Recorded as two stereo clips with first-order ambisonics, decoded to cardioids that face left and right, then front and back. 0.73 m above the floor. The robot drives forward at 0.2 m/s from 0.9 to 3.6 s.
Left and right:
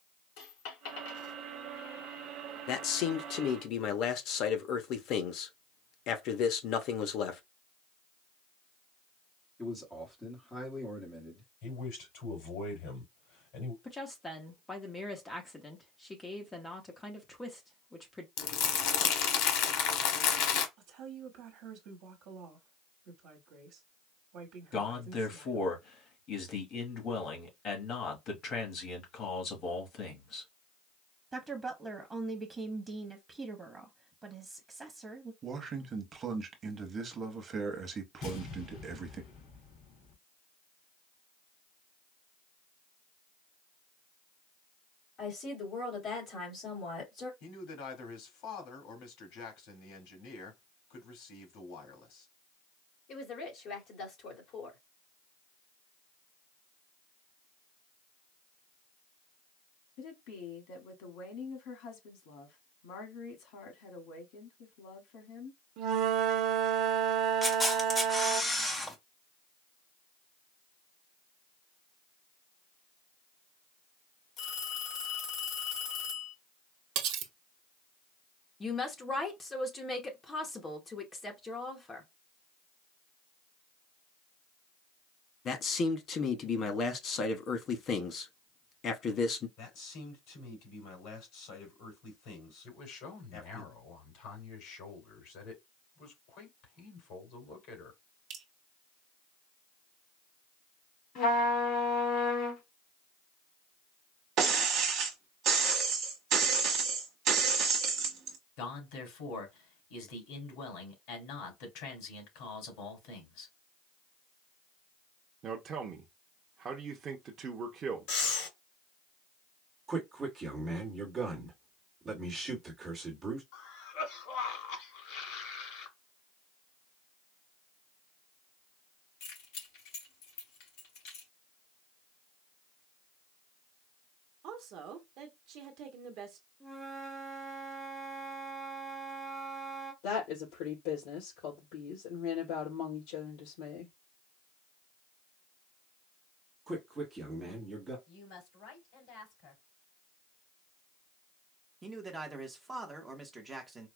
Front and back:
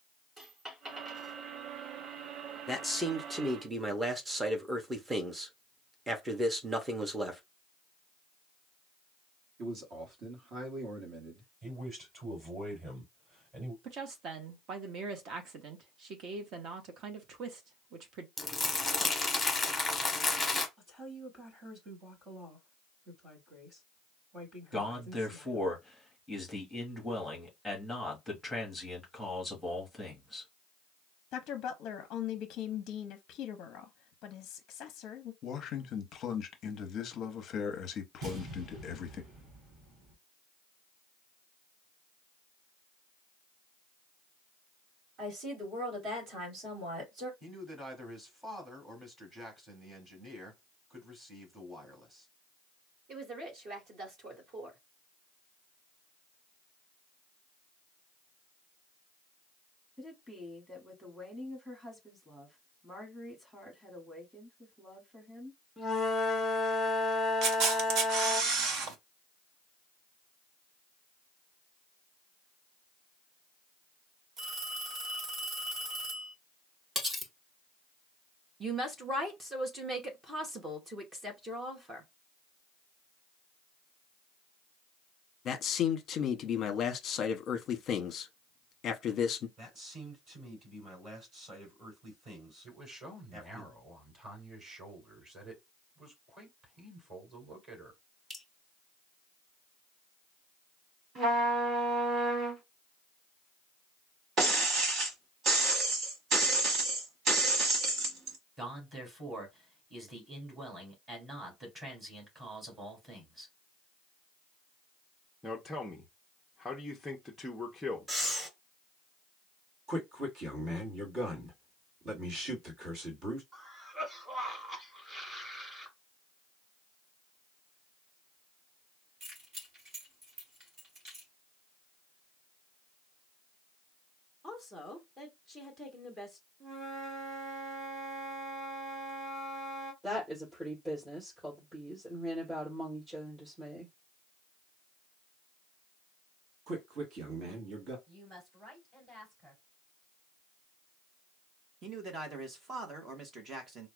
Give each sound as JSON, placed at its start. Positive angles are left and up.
{"t": 0.4, "sound": "a dropped coin", "azimuth_deg": 95, "distance_m": 2.5}
{"t": 2.7, "sound": "a man speaking", "azimuth_deg": 85, "distance_m": 0.7}
{"t": 9.6, "sound": "a man speaking", "azimuth_deg": 175, "distance_m": 1.2}
{"t": 11.6, "sound": "a man speaking", "azimuth_deg": 120, "distance_m": 3.5}
{"t": 13.8, "sound": "a woman speaking", "azimuth_deg": 170, "distance_m": 0.8}
{"t": 18.4, "sound": "crumpling", "azimuth_deg": 85, "distance_m": 1.0}
{"t": 20.8, "sound": "a woman speaking", "azimuth_deg": -105, "distance_m": 1.4}
{"t": 24.7, "sound": "a man speaking", "azimuth_deg": 90, "distance_m": 1.1}
{"t": 31.3, "sound": "a woman speaking", "azimuth_deg": -25, "distance_m": 0.7}
{"t": 35.4, "sound": "a man speaking", "azimuth_deg": -40, "distance_m": 0.8}
{"t": 38.2, "sound": "an explosion", "azimuth_deg": 135, "distance_m": 2.5}
{"t": 45.2, "sound": "a woman speaking", "azimuth_deg": 140, "distance_m": 1.9}
{"t": 47.4, "sound": "a man speaking", "azimuth_deg": 110, "distance_m": 2.0}
{"t": 53.1, "sound": "a woman speaking", "azimuth_deg": 135, "distance_m": 1.8}
{"t": 60.0, "sound": "a woman speaking", "azimuth_deg": 95, "distance_m": 1.5}
{"t": 65.8, "sound": "a flute", "azimuth_deg": -90, "distance_m": 0.9}
{"t": 67.4, "sound": "a camera shutter", "azimuth_deg": 175, "distance_m": 0.6}
{"t": 74.4, "sound": "a phone ringing", "azimuth_deg": 135, "distance_m": 1.5}
{"t": 77.0, "sound": "cutlery clinking", "azimuth_deg": -100, "distance_m": 0.7}
{"t": 78.6, "sound": "a woman speaking", "azimuth_deg": 140, "distance_m": 0.8}
{"t": 85.5, "sound": "a man speaking", "azimuth_deg": 45, "distance_m": 0.7}
{"t": 89.6, "sound": "a man speaking", "azimuth_deg": 125, "distance_m": 3.5}
{"t": 92.6, "sound": "a man speaking", "azimuth_deg": 125, "distance_m": 3.0}
{"t": 98.3, "sound": "dripping", "azimuth_deg": -90, "distance_m": 1.1}
{"t": 101.2, "sound": "a trumpet", "azimuth_deg": 130, "distance_m": 2.5}
{"t": 104.4, "sound": "breaking glass", "azimuth_deg": -130, "distance_m": 1.0}
{"t": 108.6, "sound": "a man speaking", "azimuth_deg": 110, "distance_m": 2.5}
{"t": 115.4, "sound": "a man speaking", "azimuth_deg": -80, "distance_m": 0.6}
{"t": 118.1, "sound": "breathing", "azimuth_deg": 100, "distance_m": 3.0}
{"t": 119.9, "sound": "a man speaking", "azimuth_deg": -150, "distance_m": 1.5}
{"t": 123.5, "sound": "a cough", "azimuth_deg": 105, "distance_m": 2.5}
{"t": 129.2, "sound": "keys jangling", "azimuth_deg": 115, "distance_m": 3.0}
{"t": 134.4, "sound": "a woman speaking", "azimuth_deg": -95, "distance_m": 1.0}
{"t": 136.6, "sound": "a flute", "azimuth_deg": -175, "distance_m": 1.2}
{"t": 140.0, "sound": "a woman speaking", "azimuth_deg": 95, "distance_m": 2.5}
{"t": 146.7, "sound": "a man speaking", "azimuth_deg": -155, "distance_m": 1.1}
{"t": 148.1, "sound": "a woman speaking", "azimuth_deg": 125, "distance_m": 3.0}
{"t": 151.8, "sound": "a man speaking", "azimuth_deg": -150, "distance_m": 0.9}